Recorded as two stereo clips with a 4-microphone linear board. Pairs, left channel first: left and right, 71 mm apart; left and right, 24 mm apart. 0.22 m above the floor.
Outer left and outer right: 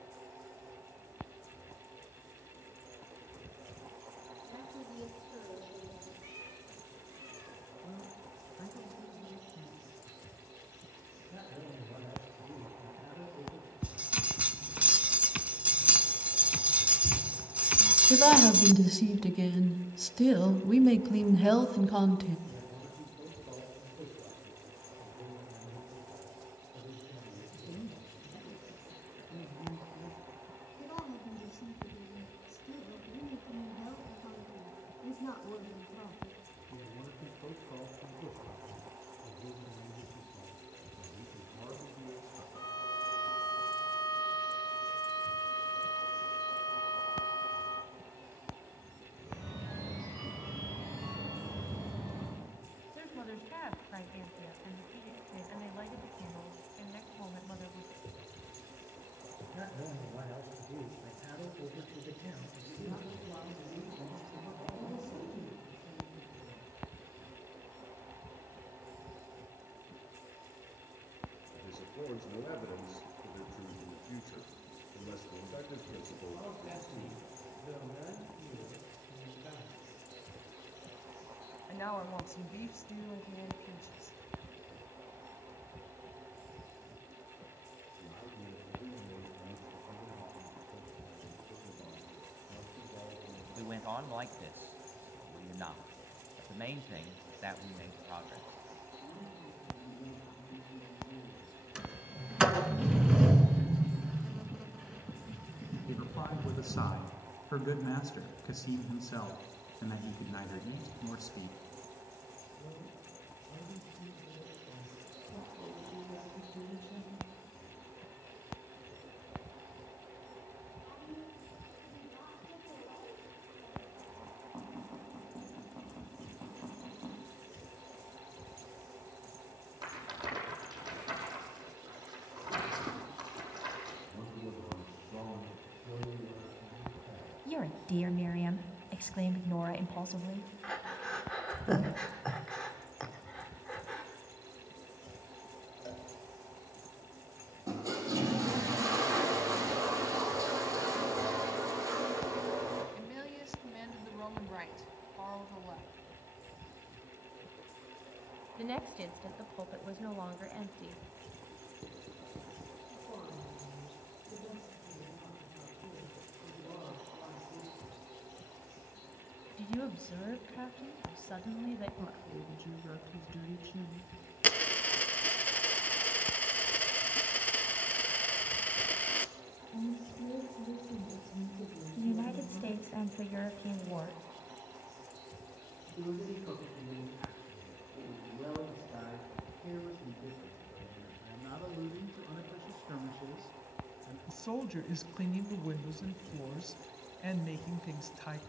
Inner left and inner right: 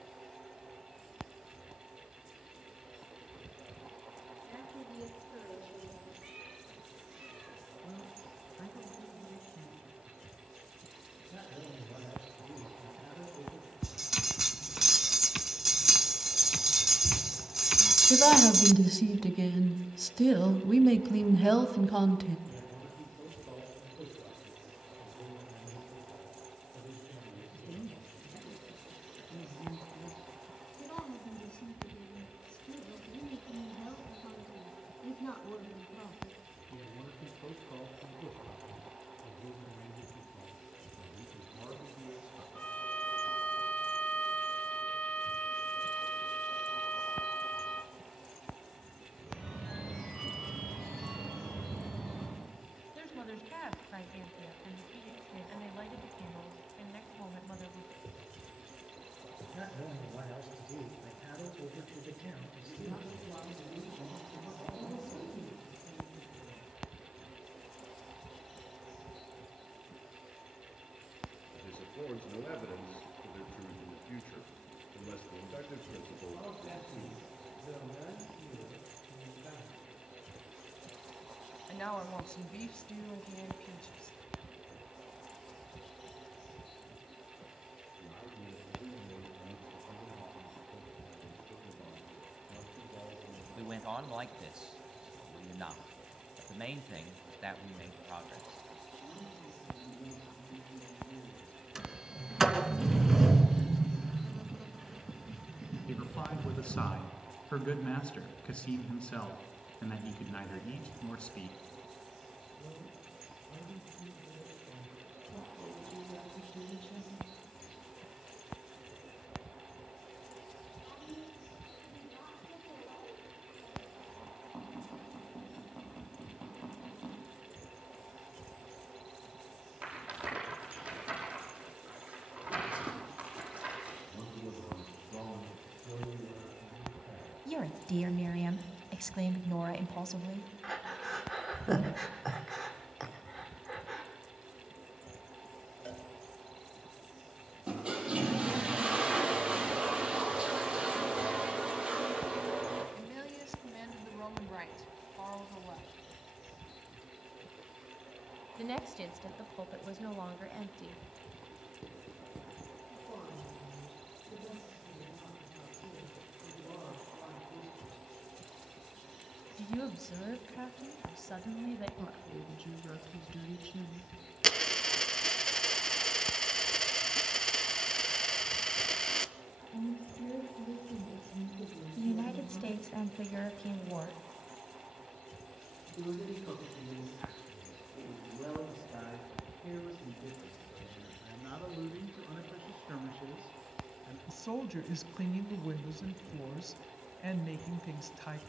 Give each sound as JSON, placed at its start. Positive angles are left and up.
{"t": 4.5, "sound": "a woman speaking", "side_deg": -70, "distance_m": 5.5}
{"t": 6.2, "sound": "a cat meowing", "side_deg": -35, "distance_m": 6.0}
{"t": 7.8, "sound": "a man speaking", "side_deg": 45, "distance_m": 3.5}
{"t": 11.3, "sound": "a man speaking", "side_deg": -35, "distance_m": 7.0}
{"t": 13.8, "sound": "a bell", "side_deg": -20, "distance_m": 0.5}
{"t": 18.1, "sound": "a woman speaking", "side_deg": -5, "distance_m": 1.4}
{"t": 22.5, "sound": "a man speaking", "side_deg": -50, "distance_m": 7.5}
{"t": 27.5, "sound": "a woman speaking", "side_deg": 55, "distance_m": 2.5}
{"t": 30.8, "sound": "a woman speaking", "side_deg": 45, "distance_m": 2.5}
{"t": 36.7, "sound": "a man speaking", "side_deg": 45, "distance_m": 2.0}
{"t": 41.0, "sound": "a man speaking", "side_deg": -45, "distance_m": 2.5}
{"t": 42.5, "sound": "a violin", "side_deg": 70, "distance_m": 1.1}
{"t": 49.2, "sound": "a phone ringing", "side_deg": 5, "distance_m": 10.0}
{"t": 53.0, "sound": "a woman speaking", "side_deg": 25, "distance_m": 1.6}
{"t": 58.0, "sound": "a whoosh", "side_deg": -30, "distance_m": 6.0}
{"t": 59.5, "sound": "a man speaking", "side_deg": -30, "distance_m": 4.0}
{"t": 62.6, "sound": "a man speaking", "side_deg": -5, "distance_m": 10.0}
{"t": 64.8, "sound": "a woman speaking", "side_deg": -5, "distance_m": 7.0}
{"t": 71.5, "sound": "a man speaking", "side_deg": 60, "distance_m": 3.5}
{"t": 76.3, "sound": "a man speaking", "side_deg": -5, "distance_m": 6.0}
{"t": 81.7, "sound": "a woman speaking", "side_deg": 35, "distance_m": 1.1}
{"t": 88.0, "sound": "a man speaking", "side_deg": 30, "distance_m": 8.0}
{"t": 93.6, "sound": "a man speaking", "side_deg": -30, "distance_m": 1.1}
{"t": 99.0, "sound": "a man speaking", "side_deg": 65, "distance_m": 3.5}
{"t": 101.8, "sound": "a sliding door", "side_deg": -15, "distance_m": 3.0}
{"t": 105.9, "sound": "a man speaking", "side_deg": 50, "distance_m": 2.5}
{"t": 112.6, "sound": "a man speaking", "side_deg": 65, "distance_m": 6.0}
{"t": 115.3, "sound": "a woman speaking", "side_deg": 35, "distance_m": 6.5}
{"t": 120.8, "sound": "a woman speaking", "side_deg": 20, "distance_m": 10.0}
{"t": 124.5, "sound": "tapping", "side_deg": -25, "distance_m": 9.0}
{"t": 129.8, "sound": "a rattle", "side_deg": -70, "distance_m": 7.5}
{"t": 134.1, "sound": "a man speaking", "side_deg": -70, "distance_m": 8.0}
{"t": 137.4, "sound": "a woman speaking", "side_deg": 20, "distance_m": 1.2}
{"t": 140.6, "sound": "breathing", "side_deg": 5, "distance_m": 2.5}
{"t": 145.8, "sound": "a cowbell", "side_deg": 60, "distance_m": 3.5}
{"t": 147.7, "sound": "a toilet flushing", "side_deg": -50, "distance_m": 5.0}
{"t": 152.9, "sound": "a woman speaking", "side_deg": -5, "distance_m": 1.2}
{"t": 158.6, "sound": "a woman speaking", "side_deg": -20, "distance_m": 0.9}
{"t": 161.5, "sound": "writing", "side_deg": -20, "distance_m": 2.0}
{"t": 162.9, "sound": "a woman speaking", "side_deg": 0, "distance_m": 7.0}
{"t": 169.6, "sound": "a woman speaking", "side_deg": 15, "distance_m": 1.0}
{"t": 172.0, "sound": "a woman speaking", "side_deg": -40, "distance_m": 2.0}
{"t": 174.4, "sound": "a dropped coin", "side_deg": 25, "distance_m": 0.6}
{"t": 179.7, "sound": "a woman speaking", "side_deg": 75, "distance_m": 6.0}
{"t": 182.0, "sound": "a woman speaking", "side_deg": 25, "distance_m": 1.3}
{"t": 185.9, "sound": "a man speaking", "side_deg": -25, "distance_m": 9.5}
{"t": 191.2, "sound": "a man speaking", "side_deg": -65, "distance_m": 2.5}
{"t": 194.3, "sound": "a woman speaking", "side_deg": 5, "distance_m": 1.1}